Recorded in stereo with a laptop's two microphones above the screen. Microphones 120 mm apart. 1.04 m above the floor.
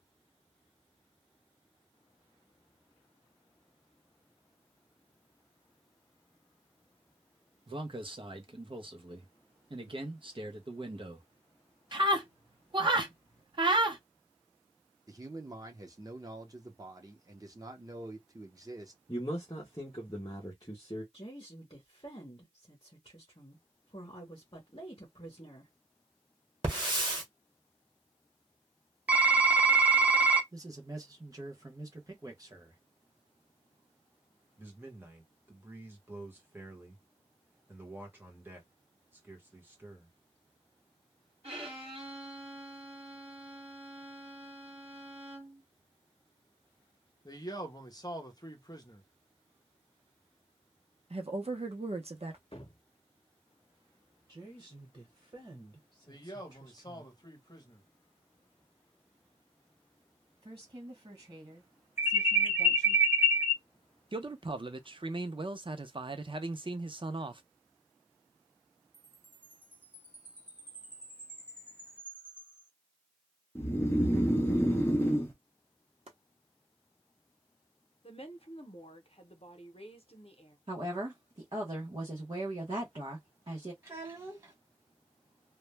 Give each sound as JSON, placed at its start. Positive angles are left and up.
{"t": 7.7, "sound": "a man speaking", "side_deg": -45, "distance_m": 0.6}
{"t": 11.9, "sound": "a scream", "side_deg": -40, "distance_m": 0.6}
{"t": 15.1, "sound": "a man speaking", "side_deg": -30, "distance_m": 0.7}
{"t": 19.1, "sound": "a man speaking", "side_deg": 30, "distance_m": 0.7}
{"t": 21.1, "sound": "a woman speaking", "side_deg": 40, "distance_m": 0.8}
{"t": 26.6, "sound": "a hiss", "side_deg": -40, "distance_m": 1.1}
{"t": 29.1, "sound": "typing on a keyboard", "side_deg": -10, "distance_m": 0.6}
{"t": 30.5, "sound": "a man speaking", "side_deg": -30, "distance_m": 0.7}
{"t": 34.6, "sound": "a man speaking", "side_deg": -20, "distance_m": 0.9}
{"t": 41.4, "sound": "a violin", "side_deg": -55, "distance_m": 1.4}
{"t": 47.2, "sound": "a man speaking", "side_deg": 35, "distance_m": 0.6}
{"t": 51.1, "sound": "a woman speaking", "side_deg": -55, "distance_m": 0.7}
{"t": 52.5, "sound": "a cupboard door", "side_deg": 50, "distance_m": 0.8}
{"t": 54.3, "sound": "a woman speaking", "side_deg": -35, "distance_m": 1.1}
{"t": 56.1, "sound": "a man speaking", "side_deg": 35, "distance_m": 0.9}
{"t": 60.4, "sound": "a woman speaking", "side_deg": -45, "distance_m": 1.2}
{"t": 62.0, "sound": "an alarm", "side_deg": -20, "distance_m": 1.5}
{"t": 64.1, "sound": "a man speaking", "side_deg": -45, "distance_m": 0.6}
{"t": 68.9, "sound": "a chime", "side_deg": -15, "distance_m": 1.1}
{"t": 73.5, "sound": "snoring", "side_deg": 20, "distance_m": 0.6}
{"t": 76.1, "sound": "chopping", "side_deg": -60, "distance_m": 0.9}
{"t": 78.0, "sound": "a woman speaking", "side_deg": 55, "distance_m": 0.8}
{"t": 80.7, "sound": "a woman speaking", "side_deg": -45, "distance_m": 0.7}
{"t": 83.8, "sound": "a child speaking", "side_deg": -35, "distance_m": 1.1}